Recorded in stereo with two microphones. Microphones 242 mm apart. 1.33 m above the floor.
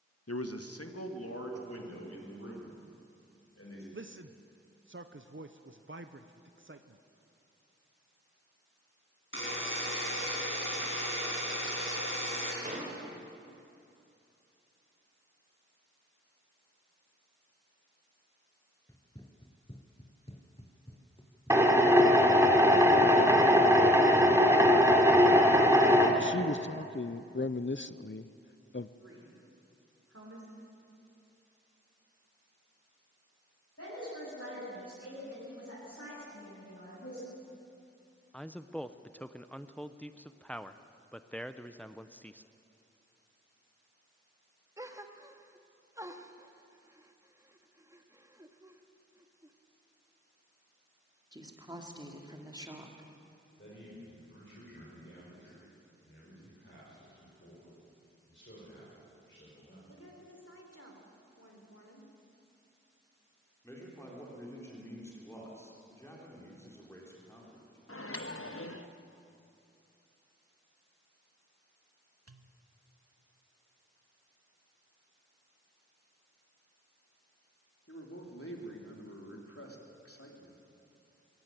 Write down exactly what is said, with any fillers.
There was a single large window in the room, and they... Listen! Sarka's voice was vibrant with excitement. She was talking reminiscently of... How many? Eyes of both betoken untold deeps of power, but there the resemblance ceased. She's prostrated from the shock. That evening, Richard turned the aperture, and everything passed as before. And so it happened for several months. Look at the side down, Warren Warren. Maybe by what religion means to us, Japanese is a race of knowledge. They were both laboring under a repressed excitement.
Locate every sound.
0.3 s a man speaking: 85° left, 0.9 m; by 3.8 s 70° left (ahead or behind), 6 m
3.9 s a man speaking: 55° right (ahead or behind), 0.8 m
9.3 s a buzzer: 55° left (ahead or behind), 4.5 m
12.6 s a door slam: 30° right (ahead or behind), 3.5 m
18.9 s running footsteps: 15° left (ahead or behind), 1.5 m; by 22.5 s 20° left (ahead or behind), 3.5 m
21.5 s a drill: 10° right (ahead or behind), 1.9 m
26.2 s a man speaking: 50° left (ahead or behind), 0.5 m
29.0 s a woman speaking: 70° right (ahead or behind), 5 m
33.8 s a woman speaking: 85° left, 8 m
38.3 s a man speaking: 5° left (ahead or behind), 0.6 m
44.8 s a gasp: 15° right (ahead or behind), 1.1 m
51.3 s a woman speaking: 15° right (ahead or behind), 2.5 m
53.6 s a man speaking: 55° left (ahead or behind), 6 m
59.9 s a woman speaking: 75° left (ahead or behind), 4 m
63.6 s a man speaking: 10° left (ahead or behind), 3.5 m
67.9 s a microwave: 65° left (ahead or behind), 1.0 m
72.3 s a pop: 75° right (ahead or behind), 1.2 m
77.9 s a man speaking: 70° left (ahead or behind), 3.5 m